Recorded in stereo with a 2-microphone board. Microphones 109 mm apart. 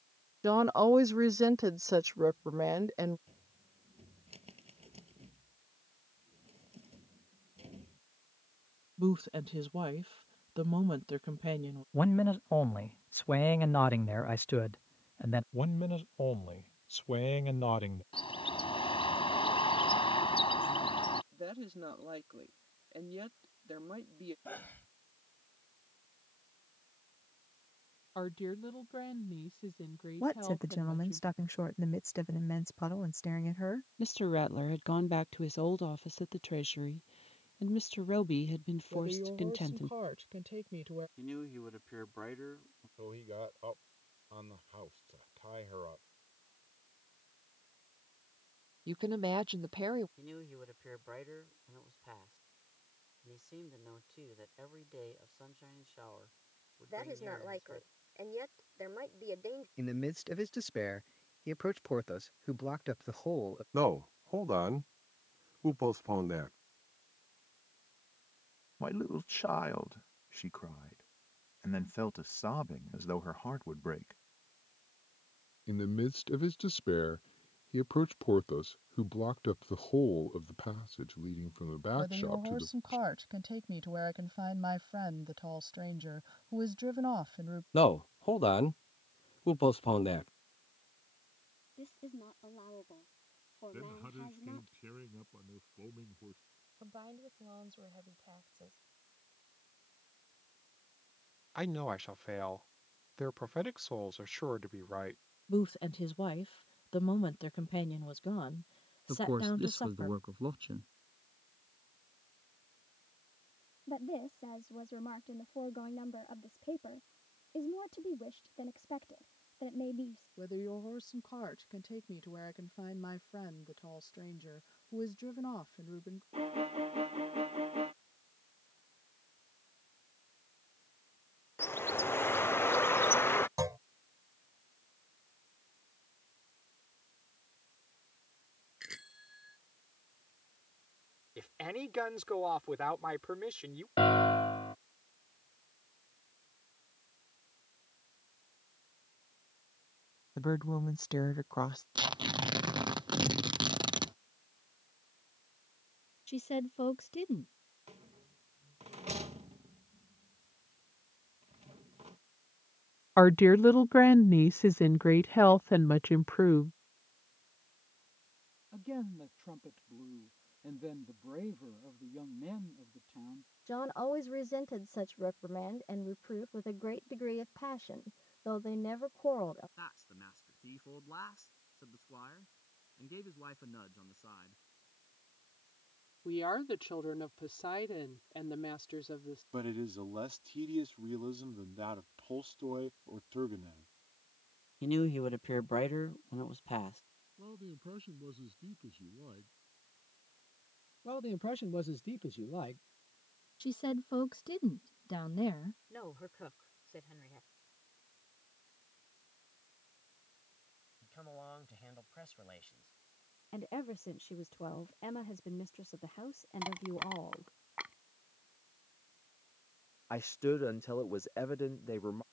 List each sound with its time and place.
0.4 s a woman speaking: 30° right (ahead or behind)
3.3 s a cupboard door: 70° right (ahead or behind)
9.0 s a woman speaking: 60° right (ahead or behind)
11.9 s a man speaking: 20° left (ahead or behind)
15.5 s a man speaking: 80° left
18.1 s a bird: 55° left (ahead or behind)
21.3 s a woman speaking: 60° right (ahead or behind)
24.4 s a sneeze: 15° left (ahead or behind)
28.1 s a woman speaking: 50° left (ahead or behind)
30.2 s a woman speaking: 25° left (ahead or behind)
34.0 s a woman speaking: 70° left (ahead or behind)
38.9 s a woman speaking: 85° right
41.2 s a man speaking: 10° left (ahead or behind)
43.0 s a man speaking: 80° right
48.9 s a woman speaking: 50° right (ahead or behind)
50.2 s a man speaking: 5° right (ahead or behind)
56.9 s a woman speaking: 30° right (ahead or behind)
59.8 s a man speaking: centre (ahead or behind)
63.7 s a man speaking: 30° right (ahead or behind)
68.8 s a man speaking: 20° left (ahead or behind)
75.7 s a man speaking: 60° left (ahead or behind)
82.0 s a woman speaking: 45° right (ahead or behind)
87.7 s a man speaking: 65° left (ahead or behind)
91.8 s a woman speaking: 75° left (ahead or behind)
93.7 s a man speaking: 15° right (ahead or behind)
96.8 s a woman speaking: 45° right (ahead or behind)
101.5 s a man speaking: centre (ahead or behind)
105.5 s a woman speaking: 55° left (ahead or behind)
109.1 s a man speaking: 50° right (ahead or behind)
113.9 s a woman speaking: 65° left (ahead or behind)
120.4 s a woman speaking: 40° left (ahead or behind)
126.3 s a violin: 80° right
131.6 s a bird: 20° left (ahead or behind)
133.6 s a clunk: 30° right (ahead or behind)
138.8 s a bicycle bell: 5° right (ahead or behind)
141.4 s a man speaking: 10° right (ahead or behind)
144.0 s a piano: 55° left (ahead or behind)
150.4 s a woman speaking: 40° left (ahead or behind)
151.9 s tearing paper: 45° right (ahead or behind)
156.3 s a woman speaking: 80° left
157.9 s a rattle: 80° right
163.2 s a woman speaking: 20° left (ahead or behind)
168.7 s a woman speaking: 5° right (ahead or behind)
173.7 s a woman speaking: 30° left (ahead or behind)
179.8 s a man speaking: 30° left (ahead or behind)
186.2 s a woman speaking: 55° left (ahead or behind)
189.5 s a man speaking: 60° right (ahead or behind)
194.8 s a man speaking: 75° left (ahead or behind)
197.4 s a man speaking: 60° right (ahead or behind)
201.1 s a man speaking: 65° left (ahead or behind)
203.6 s a woman speaking: 45° left (ahead or behind)
205.9 s a woman speaking: 15° left (ahead or behind)
211.0 s a man speaking: 10° left (ahead or behind)
213.5 s a woman speaking: 75° left (ahead or behind)
216.6 s crushing: 10° right (ahead or behind)
220.1 s a man speaking: 25° left (ahead or behind)